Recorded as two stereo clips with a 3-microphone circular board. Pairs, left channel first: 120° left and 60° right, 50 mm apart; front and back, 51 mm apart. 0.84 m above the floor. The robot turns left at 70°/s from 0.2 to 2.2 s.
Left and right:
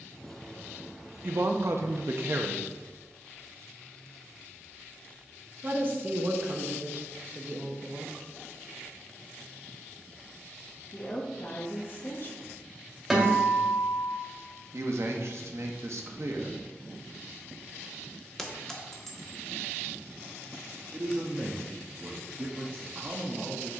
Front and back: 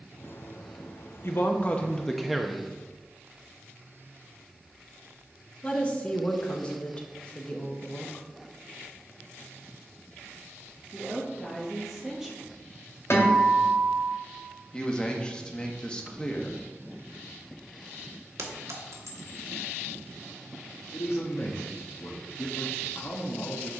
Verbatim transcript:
Yvonne got into the carriage. Let us see what comes of it, said the old dog. The elk dies in stitches. He was anxious to make this clear. It is amazing what a difference common laws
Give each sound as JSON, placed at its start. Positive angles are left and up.
{"t": 1.2, "sound": "a man speaking", "azimuth_deg": -25, "distance_m": 0.5}
{"t": 5.6, "sound": "a woman speaking", "azimuth_deg": -50, "distance_m": 1.0}
{"t": 10.9, "sound": "a woman speaking", "azimuth_deg": 100, "distance_m": 1.2}
{"t": 13.1, "sound": "a guitar", "azimuth_deg": 25, "distance_m": 2.0}
{"t": 14.7, "sound": "a man speaking", "azimuth_deg": -70, "distance_m": 1.0}
{"t": 18.4, "sound": "a clink", "azimuth_deg": -160, "distance_m": 1.0}
{"t": 20.9, "sound": "a man speaking", "azimuth_deg": -10, "distance_m": 1.0}